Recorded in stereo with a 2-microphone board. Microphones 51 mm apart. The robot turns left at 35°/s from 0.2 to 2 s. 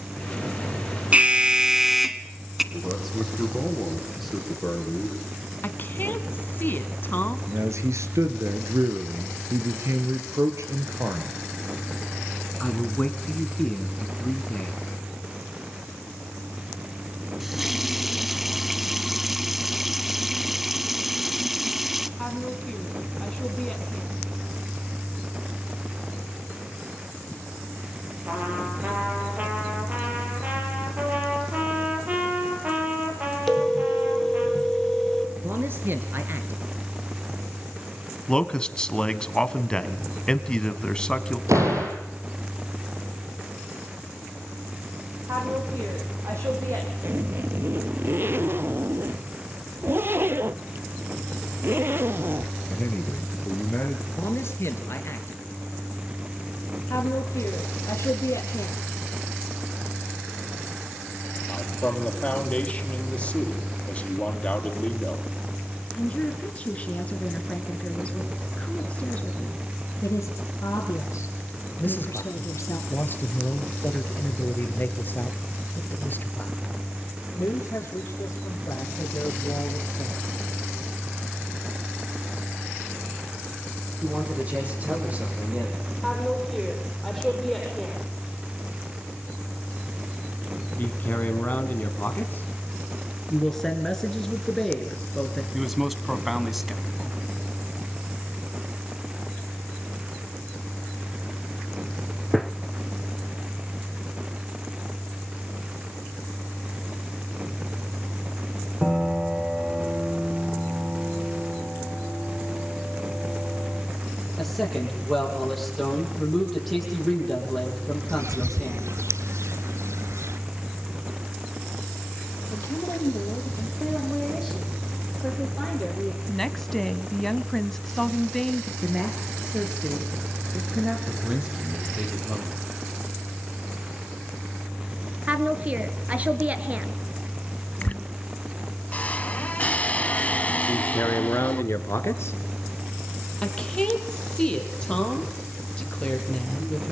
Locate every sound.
1.1 s an alarm: 145° right, 1.4 m; by 2.6 s 175° right, 1.4 m
2.7 s a man speaking: centre (ahead or behind), 8 m
5.6 s a woman speaking: 40° left (ahead or behind), 1.8 m
7.5 s a man speaking: 65° right (ahead or behind), 2.5 m
12.6 s a man speaking: 15° left (ahead or behind), 2.0 m
17.4 s a running tap: 5° right (ahead or behind), 0.9 m
22.2 s a woman speaking: 10° left (ahead or behind), 2.0 m
28.3 s a trumpet: 30° right (ahead or behind), 5.5 m
33.5 s a phone ringing: 5° left (ahead or behind), 2.5 m
35.4 s a man speaking: 45° right (ahead or behind), 2.5 m
38.3 s a man speaking: 15° left (ahead or behind), 1.6 m
41.5 s a door slam: 75° right (ahead or behind), 5 m
45.3 s a woman speaking: 55° right (ahead or behind), 8.5 m
47.0 s a zipper: 45° right (ahead or behind), 0.6 m
52.7 s a man speaking: 25° left (ahead or behind), 3 m
54.1 s a man speaking: 55° left (ahead or behind), 3.5 m
56.9 s a woman speaking: 65° left (ahead or behind), 3.5 m
61.5 s a man speaking: 25° left (ahead or behind), 4.5 m
65.9 s a woman speaking: 25° left (ahead or behind), 3 m
70.0 s a woman speaking: 65° left (ahead or behind), 3.5 m
71.8 s a man speaking: 40° left (ahead or behind), 3 m
77.3 s a man speaking: 50° left (ahead or behind), 5 m
84.0 s a man speaking: 30° right (ahead or behind), 9.5 m
86.0 s a woman speaking: centre (ahead or behind), 7 m
90.8 s a man speaking: 35° left (ahead or behind), 1.7 m
93.3 s a man speaking: 10° left (ahead or behind), 2.5 m
95.5 s a man speaking: 5° right (ahead or behind), 1.7 m
102.3 s a gunshot: centre (ahead or behind), 0.8 m
108.8 s a piano: 10° right (ahead or behind), 7 m
114.4 s a man speaking: centre (ahead or behind), 8 m
118.1 s a bird: 60° right (ahead or behind), 1.0 m
122.5 s a woman speaking: 50° left (ahead or behind), 5.5 m
123.8 s a woman speaking: 10° right (ahead or behind), 6 m
126.3 s a woman speaking: 5° left (ahead or behind), 1.0 m
128.8 s a woman speaking: 20° right (ahead or behind), 3 m
131.1 s a man speaking: 20° right (ahead or behind), 8.5 m
135.3 s a woman speaking: 30° right (ahead or behind), 2.5 m
137.8 s a squeak: 30° left (ahead or behind), 0.6 m
140.7 s a man speaking: 55° left (ahead or behind), 2.5 m
143.4 s a woman speaking: 20° left (ahead or behind), 5.5 m